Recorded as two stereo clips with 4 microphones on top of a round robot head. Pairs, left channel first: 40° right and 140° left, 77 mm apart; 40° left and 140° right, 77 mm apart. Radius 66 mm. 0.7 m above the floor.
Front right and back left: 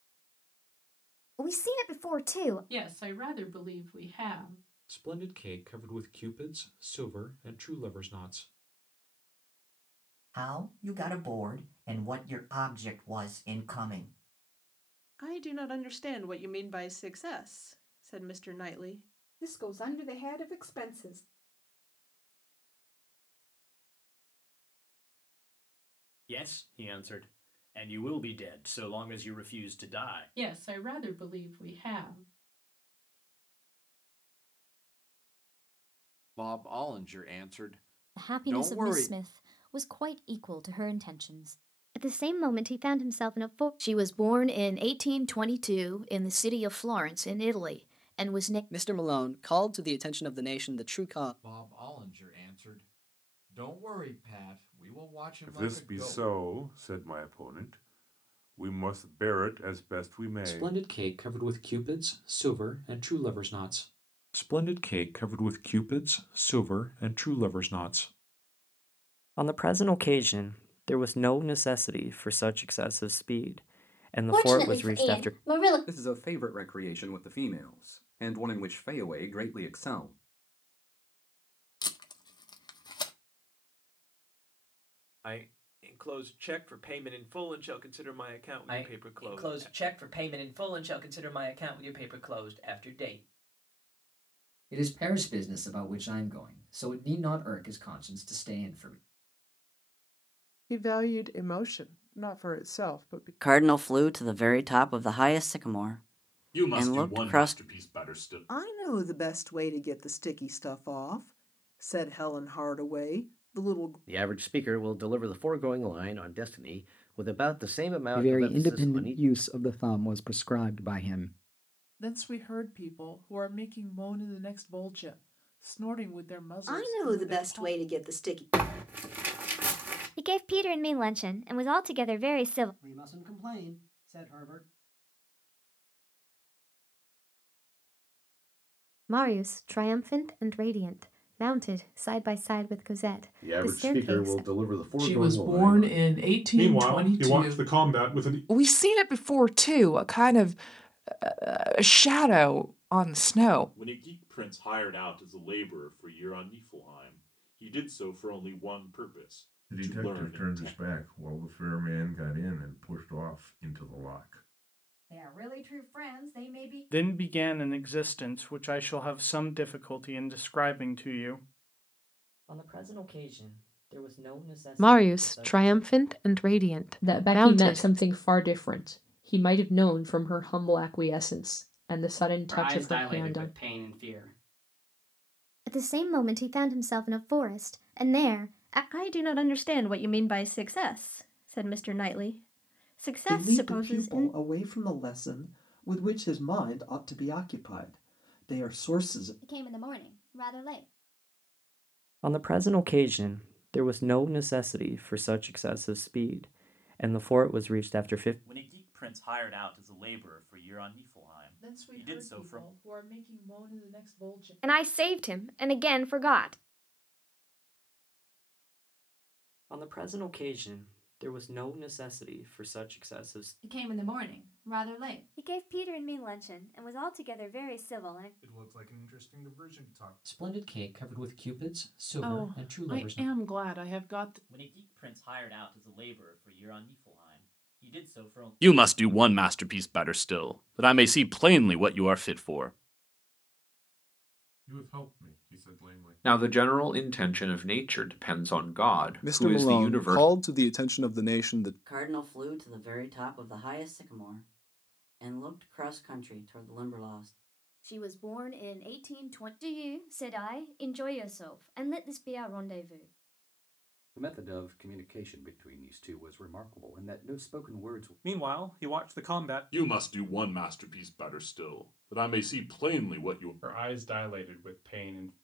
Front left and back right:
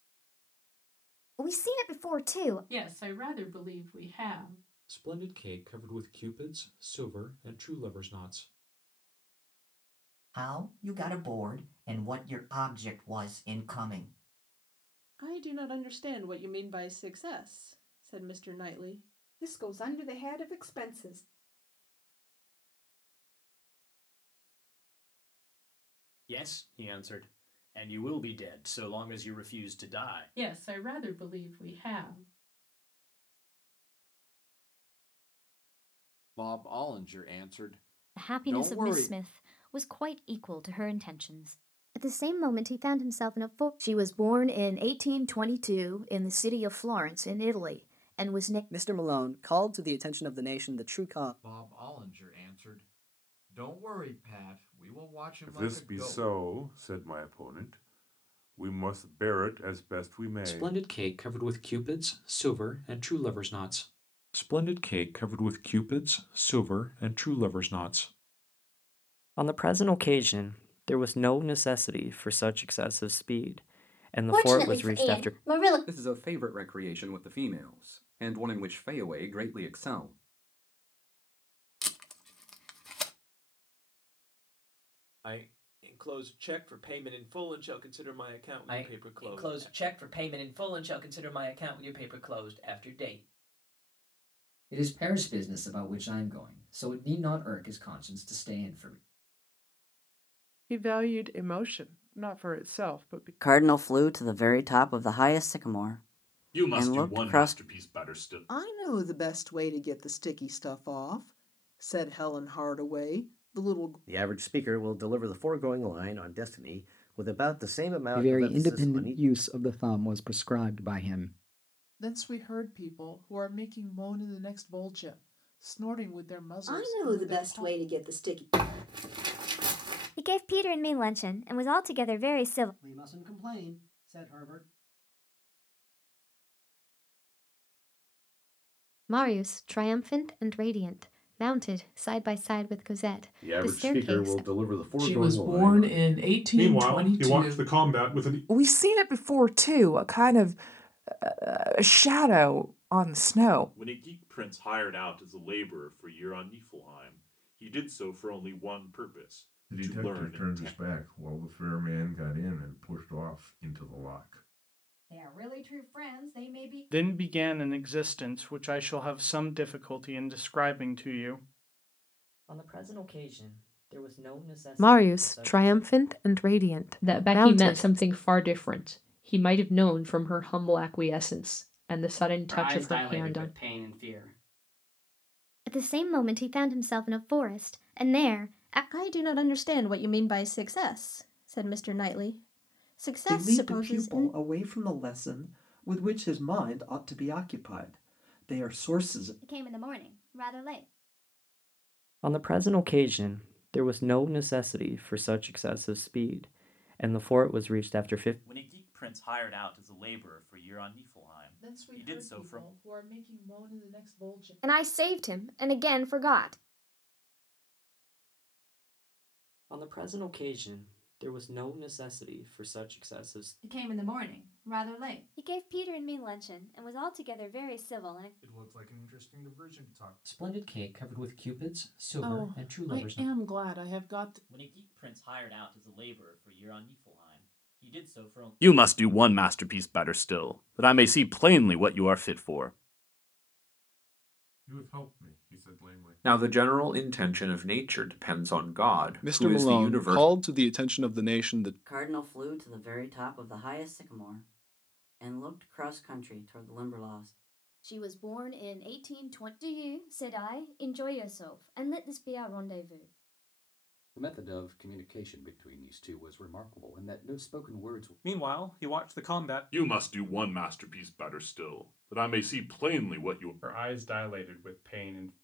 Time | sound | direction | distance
1.4 | a woman speaking | 5° left | 1.2 m
2.7 | a woman speaking | 170° left | 5 m
4.9 | a man speaking | 155° right | 3 m
10.3 | a man speaking | 165° right | 4.5 m
15.2 | a woman speaking | 135° right | 1.6 m
19.4 | a woman speaking | 15° left | 2.5 m
26.3 | a man speaking | 15° left | 1.9 m
30.4 | a woman speaking | 165° left | 5.5 m
36.4 | a man speaking | 45° left | 1.3 m
38.2 | a woman speaking | 150° left | 0.8 m
42.0 | a woman speaking | 155° right | 0.5 m
43.8 | a woman speaking | 140° right | 0.7 m
48.7 | a man speaking | 125° right | 0.5 m
51.4 | a man speaking | 155° left | 4.5 m
55.5 | a man speaking | straight behind | 1.4 m
60.5 | a man speaking | 130° left | 2 m
64.3 | a man speaking | straight ahead | 1.0 m
69.4 | a man speaking | straight ahead | 0.5 m
74.3 | a woman speaking | 10° right | 3 m
75.9 | a man speaking | 85° right | 1.1 m
81.8 | tape being pulled | 40° right | 1.5 m
85.2 | a man speaking | 155° right | 2.0 m
88.7 | a man speaking | 175° right | 3.5 m
94.7 | a man speaking | 175° left | 3.5 m
100.7 | a woman speaking | 70° right | 0.9 m
103.4 | a man speaking | 50° left | 0.5 m
106.5 | a man speaking | 5° left | 2.5 m
108.5 | a woman speaking | 10° left | 0.9 m
114.1 | a man speaking | 165° right | 0.9 m
118.2 | a man speaking | 85° right | 0.5 m
122.0 | a woman speaking | 15° left | 1.3 m
126.7 | a woman speaking | 135° right | 2 m
128.5 | tearing paper | 155° right | 2 m
130.2 | a woman speaking | 75° left | 0.6 m
132.8 | a man speaking | 170° right | 5.5 m
139.1 | a woman speaking | 145° left | 0.7 m
143.4 | a man speaking | 160° left | 1.9 m
145.0 | a woman speaking | straight behind | 4 m
146.6 | a man speaking | 170° left | 2.5 m
148.5 | a woman speaking | 125° right | 0.6 m
153.8 | a man speaking | 25° right | 2.5 m
159.7 | a man speaking | 170° right | 6 m
165.1 | a woman speaking | 160° right | 4 m
166.9 | a man speaking | 80° right | 1.2 m
172.5 | a man speaking | 160° left | 3 m
174.8 | a woman speaking | 30° left | 0.6 m
177.0 | a woman speaking | 30° right | 0.7 m
182.5 | a man speaking | 170° left | 5.5 m
185.7 | a woman speaking | 155° left | 1.1 m
188.9 | a woman speaking | 25° left | 0.9 m
193.3 | a man speaking | 50° right | 1.6 m
199.4 | a woman speaking | 60° right | 1.6 m
202.2 | a man speaking | 175° left | 0.5 m
208.5 | a man speaking | 90° left | 2.0 m
211.6 | a woman speaking | 175° right | 4 m
214.6 | a woman speaking | 155° right | 0.9 m
219.7 | a man speaking | 155° right | 2 m
223.6 | a woman speaking | 170° left | 5.5 m
225.4 | a woman speaking | 15° left | 1.6 m
228.4 | a man speaking | straight behind | 6 m
230.2 | a man speaking | 160° left | 4.5 m
232.2 | a woman speaking | 150° right | 1.6 m
234.5 | a man speaking | 170° right | 4.5 m
238.6 | a man speaking | 55° left | 0.5 m
244.7 | a man speaking | 165° left | 6 m
246.2 | a man speaking | 100° right | 1.3 m
249.2 | a man speaking | 65° right | 0.6 m
251.9 | a man speaking | 160° left | 3.5 m
257.8 | a woman speaking | 15° left | 1.8 m
259.6 | a woman speaking | 40° left | 1.9 m
264.2 | a man speaking | 70° left | 1.5 m
268.2 | a man speaking | 85° left | 1.1 m
269.7 | a man speaking | 25° right | 2 m
273.6 | a man speaking | 155° left | 3.5 m